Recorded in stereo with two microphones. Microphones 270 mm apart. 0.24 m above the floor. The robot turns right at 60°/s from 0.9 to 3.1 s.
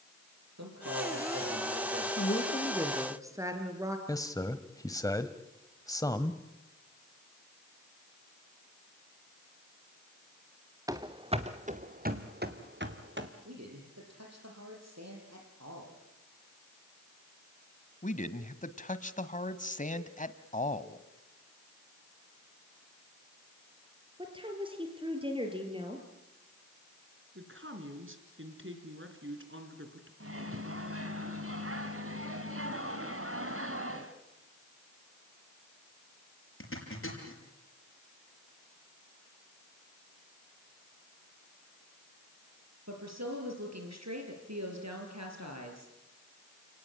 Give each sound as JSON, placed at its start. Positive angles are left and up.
{"t": 0.6, "sound": "a man speaking", "azimuth_deg": -95, "distance_m": 8.5}
{"t": 2.2, "sound": "a woman speaking", "azimuth_deg": 135, "distance_m": 4.0}
{"t": 4.1, "sound": "a man speaking", "side_deg": 10, "distance_m": 1.1}
{"t": 10.9, "sound": "running footsteps", "side_deg": -10, "distance_m": 1.5}
{"t": 13.4, "sound": "a man speaking", "side_deg": -70, "distance_m": 7.5}
{"t": 18.0, "sound": "a man speaking", "side_deg": 30, "distance_m": 1.3}
{"t": 24.2, "sound": "a woman speaking", "side_deg": -20, "distance_m": 4.5}
{"t": 27.4, "sound": "a man speaking", "side_deg": -50, "distance_m": 3.5}
{"t": 30.2, "sound": "a microwave", "side_deg": -55, "distance_m": 1.9}
{"t": 36.6, "sound": "a zipper", "side_deg": 50, "distance_m": 5.5}
{"t": 42.9, "sound": "a woman speaking", "side_deg": -75, "distance_m": 5.5}